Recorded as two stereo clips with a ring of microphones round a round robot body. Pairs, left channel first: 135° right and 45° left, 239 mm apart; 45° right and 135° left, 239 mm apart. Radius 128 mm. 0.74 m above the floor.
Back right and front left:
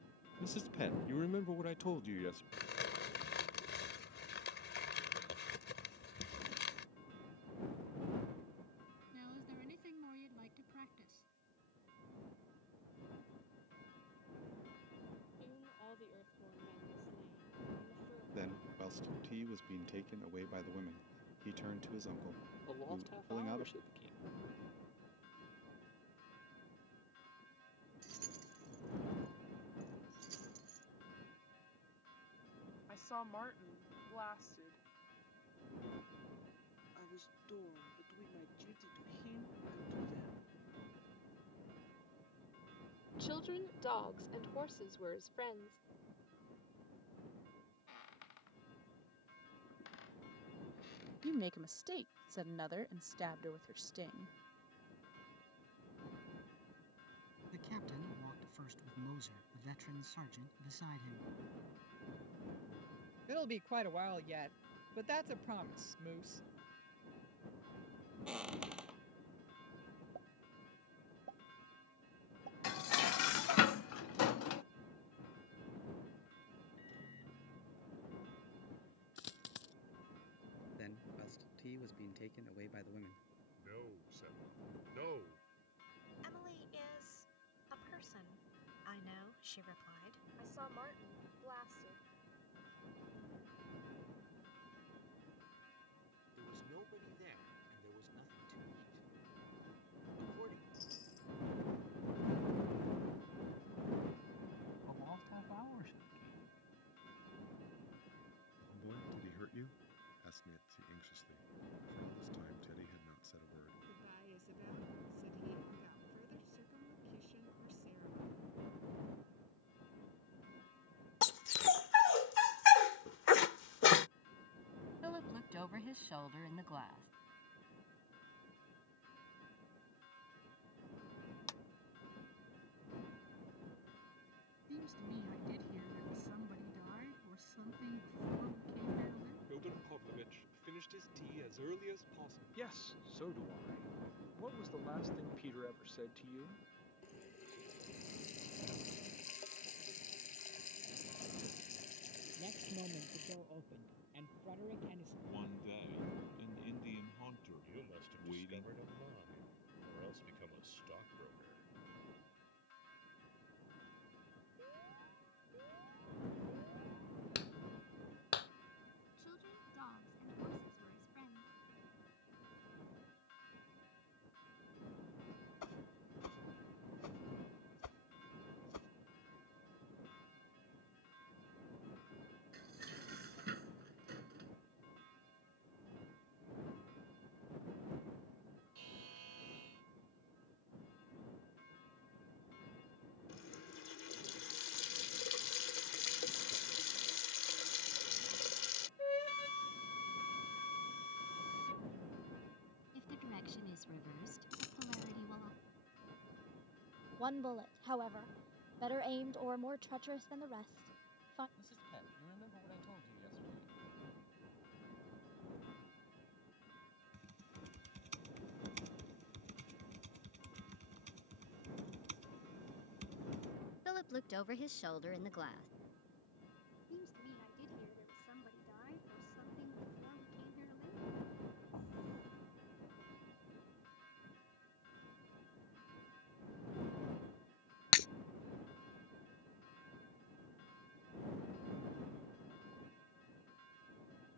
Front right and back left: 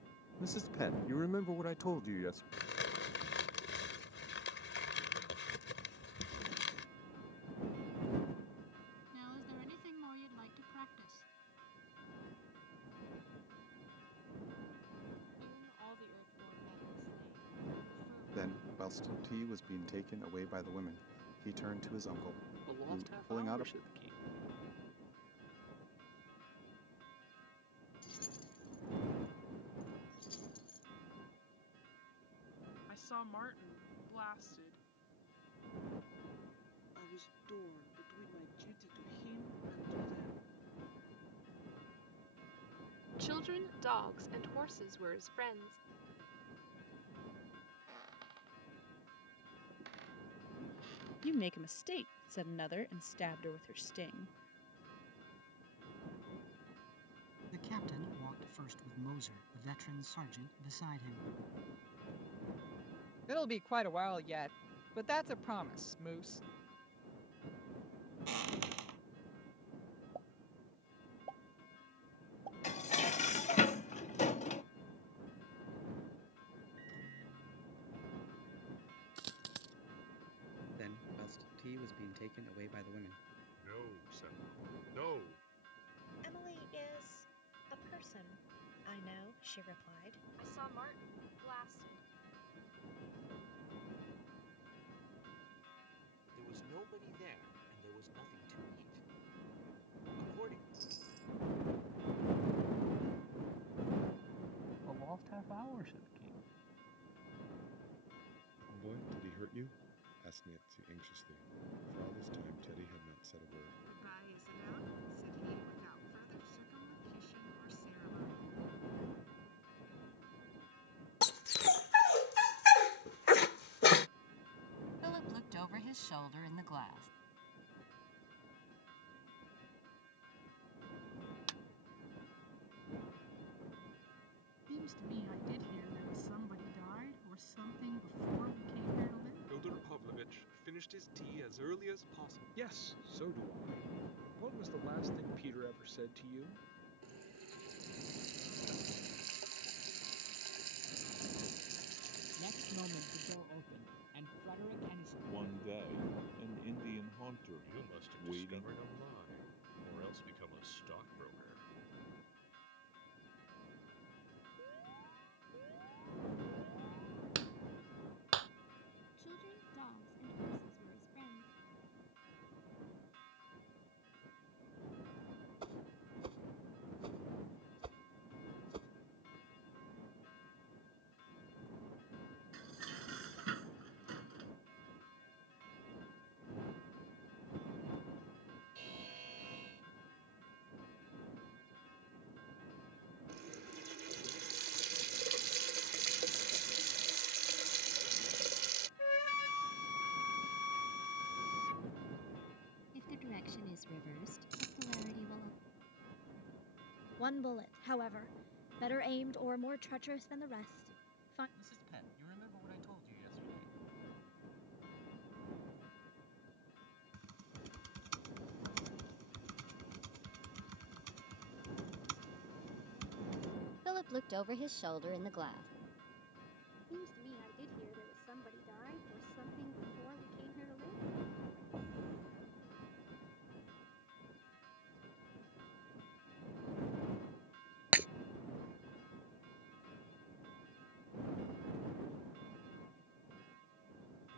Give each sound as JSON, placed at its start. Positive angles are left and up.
{"t": 0.4, "sound": "a man speaking", "azimuth_deg": -110}
{"t": 2.5, "sound": "crumpling", "azimuth_deg": -90}
{"t": 9.1, "sound": "a woman speaking", "azimuth_deg": 100}
{"t": 15.4, "sound": "a woman speaking", "azimuth_deg": 160}
{"t": 18.4, "sound": "a man speaking", "azimuth_deg": 70}
{"t": 22.7, "sound": "a man speaking", "azimuth_deg": 160}
{"t": 28.0, "sound": "keys jangling", "azimuth_deg": 25}
{"t": 32.9, "sound": "a woman speaking", "azimuth_deg": -55}
{"t": 37.0, "sound": "a woman speaking", "azimuth_deg": -90}
{"t": 43.2, "sound": "a woman speaking", "azimuth_deg": 155}
{"t": 47.9, "sound": "footsteps", "azimuth_deg": -145}
{"t": 51.2, "sound": "a woman speaking", "azimuth_deg": -15}
{"t": 57.5, "sound": "a man speaking", "azimuth_deg": 90}
{"t": 63.3, "sound": "a woman speaking", "azimuth_deg": 40}
{"t": 68.3, "sound": "footsteps", "azimuth_deg": 130}
{"t": 70.2, "sound": "a pop", "azimuth_deg": 70}
{"t": 72.6, "sound": "dishes clattering", "azimuth_deg": -110}
{"t": 76.8, "sound": "a microwave", "azimuth_deg": 160}
{"t": 79.2, "sound": "a dropped coin", "azimuth_deg": 180}
{"t": 80.8, "sound": "a man speaking", "azimuth_deg": 180}
{"t": 83.6, "sound": "a man speaking", "azimuth_deg": 95}
{"t": 86.2, "sound": "a woman speaking", "azimuth_deg": -105}
{"t": 90.4, "sound": "a woman speaking", "azimuth_deg": 125}
{"t": 96.4, "sound": "a man speaking", "azimuth_deg": 85}
{"t": 100.7, "sound": "a chime", "azimuth_deg": -170}
{"t": 104.9, "sound": "a man speaking", "azimuth_deg": -140}
{"t": 108.6, "sound": "a man speaking", "azimuth_deg": -165}
{"t": 113.9, "sound": "a woman speaking", "azimuth_deg": 110}
{"t": 121.2, "sound": "a dog barking", "azimuth_deg": -95}
{"t": 125.0, "sound": "a woman speaking", "azimuth_deg": 130}
{"t": 131.5, "sound": "a clap", "azimuth_deg": 150}
{"t": 134.7, "sound": "a woman speaking", "azimuth_deg": 95}
{"t": 139.5, "sound": "a man speaking", "azimuth_deg": 100}
{"t": 142.6, "sound": "a man speaking", "azimuth_deg": 140}
{"t": 147.0, "sound": "a running tap", "azimuth_deg": 165}
{"t": 152.4, "sound": "a man speaking", "azimuth_deg": 105}
{"t": 155.2, "sound": "a man speaking", "azimuth_deg": -145}
{"t": 157.6, "sound": "a man speaking", "azimuth_deg": 100}
{"t": 164.6, "sound": "an alarm", "azimuth_deg": 100}
{"t": 167.3, "sound": "a clap", "azimuth_deg": 175}
{"t": 169.2, "sound": "a woman speaking", "azimuth_deg": -110}
{"t": 175.6, "sound": "a whoosh", "azimuth_deg": -155}
{"t": 182.5, "sound": "dishes clattering", "azimuth_deg": 95}
{"t": 188.8, "sound": "a buzzer", "azimuth_deg": 75}
{"t": 193.3, "sound": "a running tap", "azimuth_deg": -175}
{"t": 199.0, "sound": "a flute", "azimuth_deg": -70}
{"t": 202.9, "sound": "a woman speaking", "azimuth_deg": -100}
{"t": 204.5, "sound": "a dropped coin", "azimuth_deg": -170}
{"t": 207.2, "sound": "a woman speaking", "azimuth_deg": -20}
{"t": 211.6, "sound": "a man speaking", "azimuth_deg": 155}
{"t": 217.1, "sound": "typing on a keyboard", "azimuth_deg": 105}
{"t": 223.8, "sound": "a woman speaking", "azimuth_deg": -160}
{"t": 226.9, "sound": "a woman speaking", "azimuth_deg": -130}
{"t": 231.7, "sound": "an explosion", "azimuth_deg": -145}
{"t": 237.9, "sound": "breaking glass", "azimuth_deg": -145}